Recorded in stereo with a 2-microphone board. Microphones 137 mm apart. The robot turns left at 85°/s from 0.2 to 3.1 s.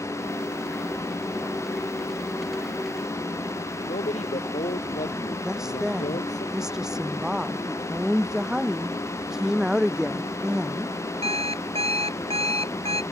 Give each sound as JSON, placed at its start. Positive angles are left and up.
{"t": 3.8, "sound": "a man speaking", "side_deg": 55}
{"t": 5.5, "sound": "a woman speaking", "side_deg": -5}
{"t": 11.2, "sound": "an alarm clock", "side_deg": -45}